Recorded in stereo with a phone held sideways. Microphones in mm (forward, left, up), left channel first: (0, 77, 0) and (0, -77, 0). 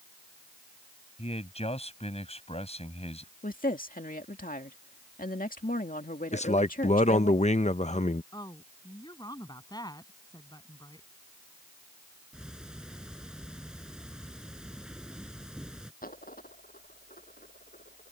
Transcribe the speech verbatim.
He had just been expressing his... With this, Henriette retired, and the next morning on her way to It's like church, blood on the wing of a humming... Oh, you're wrong about that, said Button-Bright.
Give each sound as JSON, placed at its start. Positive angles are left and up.
{"t": 1.2, "sound": "a man speaking", "side_deg": 40}
{"t": 3.4, "sound": "a woman speaking", "side_deg": 65}
{"t": 6.3, "sound": "a man speaking", "side_deg": 45}
{"t": 8.3, "sound": "a woman speaking", "side_deg": 25}
{"t": 12.3, "sound": "ticking", "side_deg": -5}
{"t": 16.0, "sound": "a dropped coin", "side_deg": 65}